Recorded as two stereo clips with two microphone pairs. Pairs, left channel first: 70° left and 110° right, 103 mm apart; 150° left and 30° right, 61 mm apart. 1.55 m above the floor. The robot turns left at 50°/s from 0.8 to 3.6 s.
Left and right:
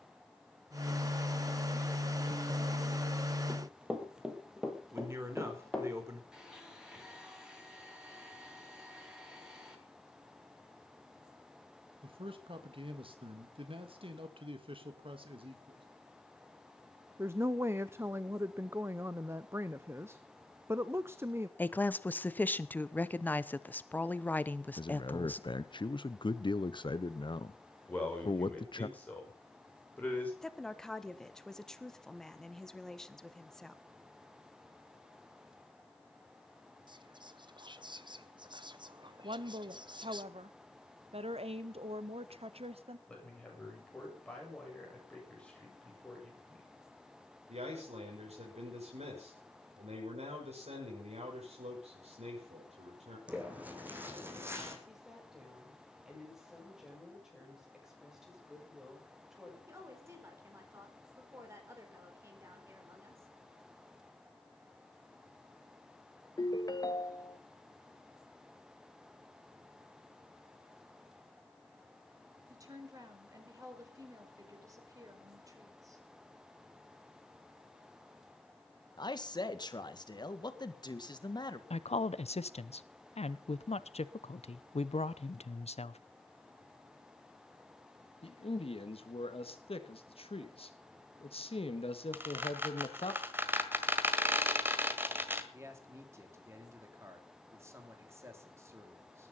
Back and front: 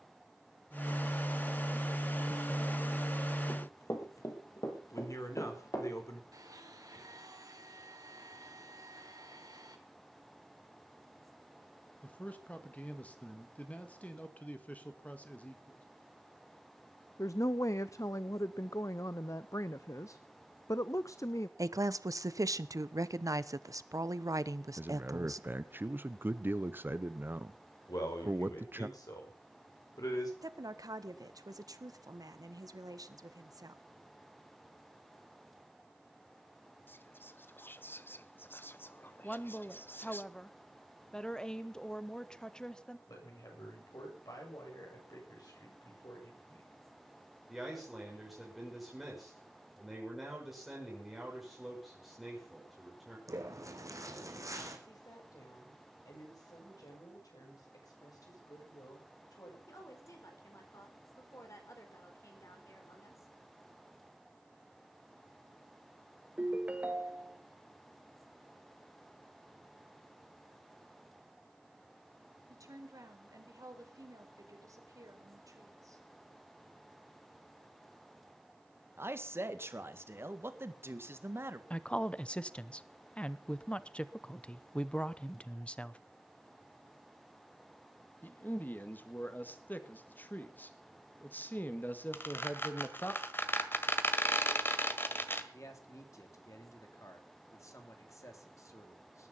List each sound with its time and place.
3.5 s running footsteps: 175° right, 2.5 m; by 5.9 s 150° left, 4 m
4.9 s a man speaking: 175° right, 4 m
6.3 s a blender: 25° right, 4.5 m
12.0 s a man speaking: 140° right, 1.6 m
17.2 s a woman speaking: 175° right, 0.6 m
21.6 s a woman speaking: straight ahead, 0.9 m
24.8 s a man speaking: 30° left, 0.9 m
27.9 s a man speaking: 145° left, 6 m
30.4 s a woman speaking: 15° right, 1.4 m
36.9 s whispering: 155° right, 0.9 m
39.2 s a woman speaking: 130° right, 0.8 m
43.1 s a man speaking: 150° left, 8 m
47.5 s a man speaking: 115° right, 6 m
53.3 s footsteps: 30° right, 3 m; by 54.8 s 45° right, 3.5 m
54.9 s a woman speaking: 165° left, 7.5 m
59.7 s a woman speaking: 175° right, 4.5 m
66.4 s a ringtone: 35° left, 1.0 m
72.5 s a woman speaking: 50° right, 4.5 m
79.0 s a man speaking: 25° left, 1.8 m
81.7 s a woman speaking: 85° left, 0.8 m
88.2 s a man speaking: 95° left, 1.6 m
92.1 s a squeak: 170° right, 1.7 m
95.5 s a man speaking: 175° right, 3 m